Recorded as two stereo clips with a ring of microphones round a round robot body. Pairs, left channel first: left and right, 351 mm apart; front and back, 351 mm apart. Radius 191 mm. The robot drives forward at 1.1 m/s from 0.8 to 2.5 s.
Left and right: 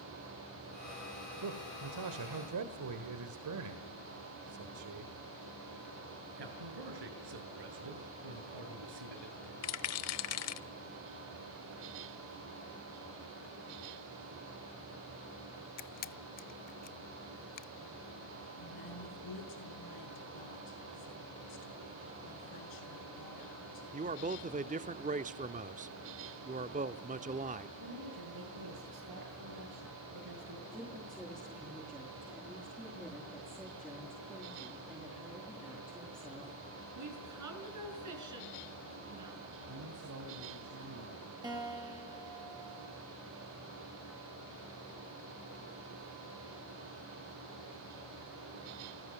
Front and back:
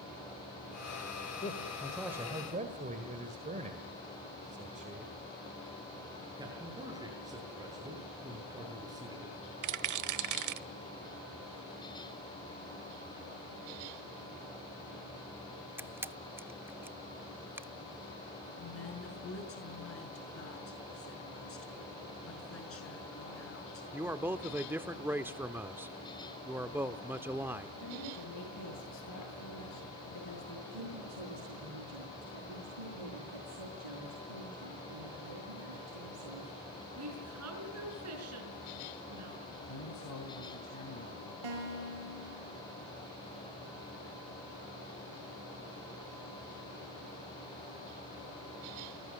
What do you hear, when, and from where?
1.4 s a man speaking: 65° right, 1.8 m; by 5.1 s 110° right, 1.8 m
6.4 s a man speaking: 100° right, 6.5 m
9.6 s a rattle: 140° left, 0.8 m
15.8 s a camera shutter: 105° left, 0.6 m
18.6 s a woman speaking: 50° left, 6.5 m
23.9 s a man speaking: 105° right, 0.7 m
27.8 s a woman speaking: 50° right, 7.5 m
30.7 s a woman speaking: 175° right, 6.5 m
37.0 s a woman speaking: 125° right, 6 m
39.6 s a man speaking: 40° right, 3 m
41.4 s a guitar: 170° right, 7 m